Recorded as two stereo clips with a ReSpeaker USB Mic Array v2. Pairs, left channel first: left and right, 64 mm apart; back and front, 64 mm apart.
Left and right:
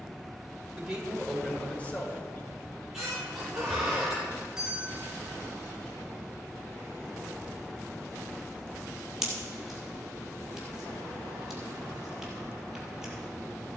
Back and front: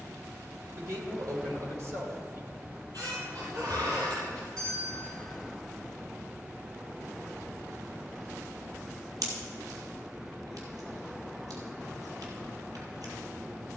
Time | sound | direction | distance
0.8 | a man speaking | 20° right | 2.5 m
2.6 | a squeak | 5° right | 5 m
4.6 | a bell | 10° right | 5 m
9.2 | a pop | 5° right | 3.5 m